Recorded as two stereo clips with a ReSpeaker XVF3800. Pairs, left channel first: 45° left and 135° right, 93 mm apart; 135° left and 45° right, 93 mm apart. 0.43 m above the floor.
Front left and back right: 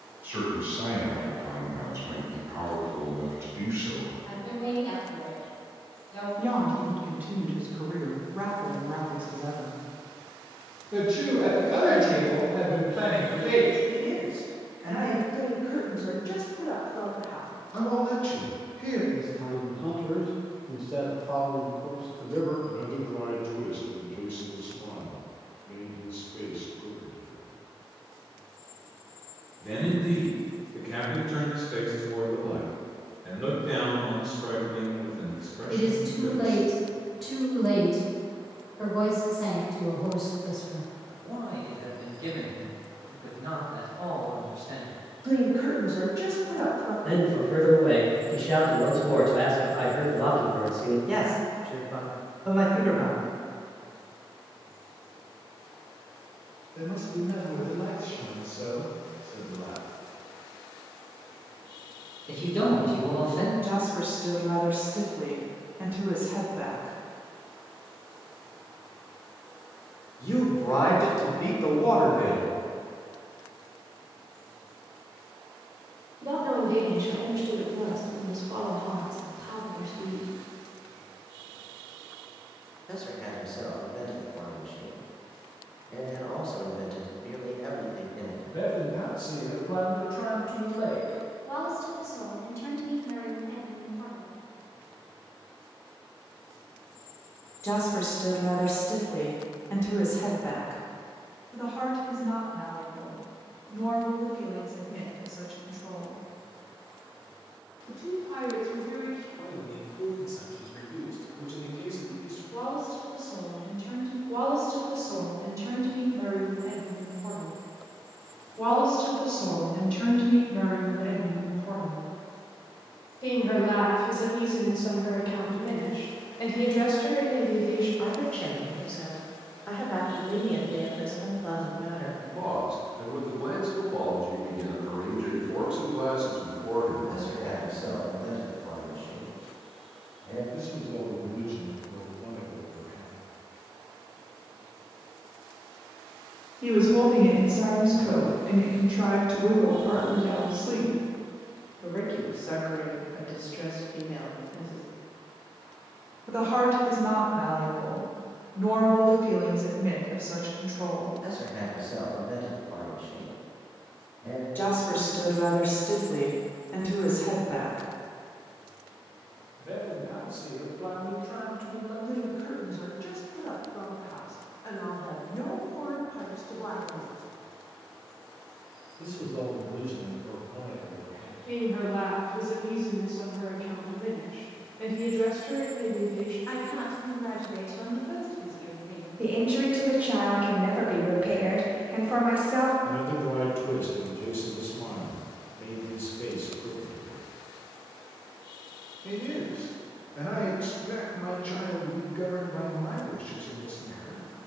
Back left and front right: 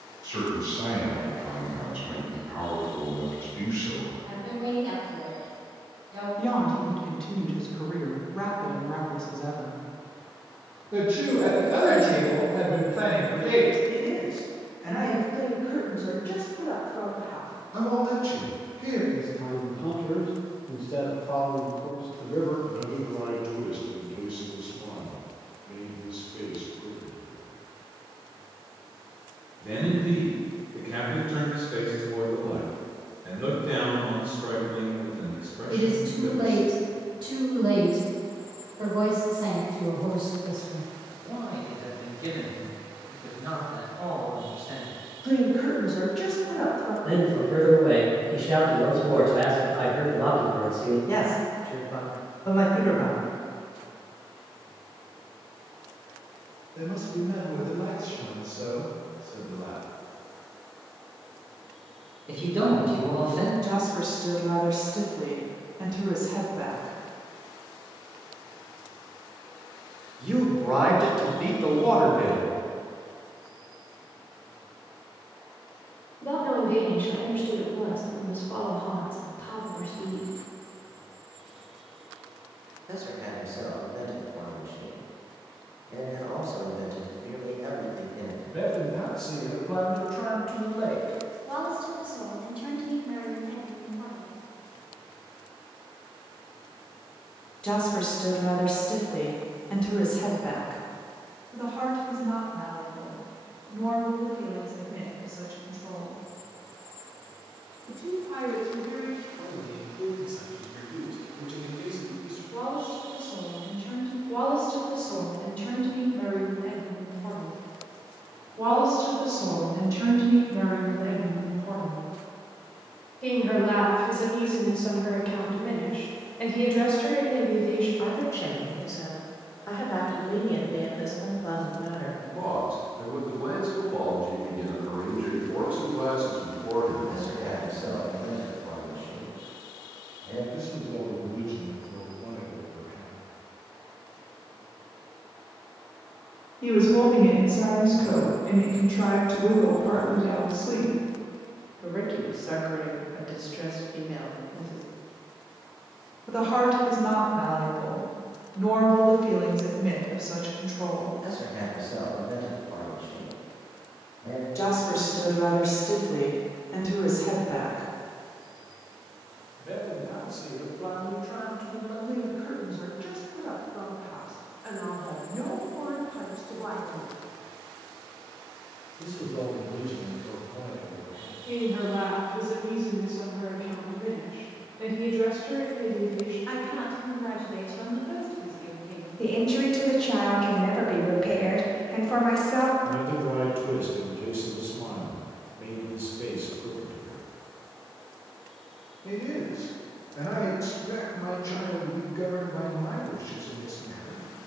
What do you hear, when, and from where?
0.2 s a man speaking: 70° right, 1.7 m; by 4.2 s straight behind, 1.5 m
4.2 s a woman speaking: 5° right, 1.9 m
6.4 s a woman speaking: 160° right, 0.7 m
10.9 s a woman speaking: 75° right, 1.0 m
13.9 s a man speaking: 140° right, 1.4 m
15.3 s a woman speaking: 80° left, 1.1 m
17.7 s a man speaking: 15° right, 1.5 m
19.1 s a man speaking: 140° left, 1.0 m
22.6 s a man speaking: 10° left, 0.9 m
29.6 s a man speaking: 55° right, 1.0 m
35.7 s a woman speaking: 45° right, 1.8 m
41.1 s a man speaking: 100° right, 1.8 m
45.2 s a woman speaking: 135° right, 1.4 m
47.0 s a man speaking: 30° right, 1.3 m
51.1 s a man speaking: 150° left, 1.0 m
56.8 s a man speaking: 10° right, 1.4 m
62.3 s a man speaking: straight ahead, 1.0 m
63.6 s a woman speaking: 70° right, 1.2 m
70.2 s a man speaking: 35° left, 0.8 m
76.2 s a woman speaking: 165° right, 1.0 m
82.9 s a man speaking: 30° right, 0.9 m
88.5 s a man speaking: 55° left, 1.3 m
91.5 s a woman speaking: 15° left, 1.0 m
97.6 s a woman speaking: 70° left, 0.8 m
101.5 s a woman speaking: 45° right, 1.4 m
107.9 s a woman speaking: 95° right, 1.4 m
109.4 s a man speaking: 25° left, 1.3 m
112.5 s a woman speaking: 70° left, 1.1 m
114.3 s a woman speaking: 155° right, 1.4 m
118.6 s a woman speaking: 25° right, 1.7 m
123.2 s a woman speaking: 60° left, 1.1 m
128.0 s a woman speaking: 115° left, 0.9 m
132.2 s a man speaking: 80° right, 1.2 m
137.1 s a man speaking: 10° right, 1.9 m
140.5 s a man speaking: 90° right, 1.5 m
146.6 s a woman speaking: 170° left, 1.1 m
151.8 s a woman speaking: 40° left, 0.9 m
156.3 s a woman speaking: 115° right, 1.0 m
161.2 s a man speaking: 75° right, 1.7 m
164.6 s a woman speaking: 100° left, 0.9 m
169.6 s a man speaking: 120° right, 1.2 m
172.1 s a woman speaking: 25° left, 0.9 m
179.0 s a man speaking: 175° right, 1.2 m
181.4 s a woman speaking: 5° right, 1.6 m
186.5 s a woman speaking: 85° left, 1.0 m
189.2 s a woman speaking: 155° right, 0.8 m
192.8 s a man speaking: straight ahead, 0.8 m
199.0 s a man speaking: 110° left, 0.9 m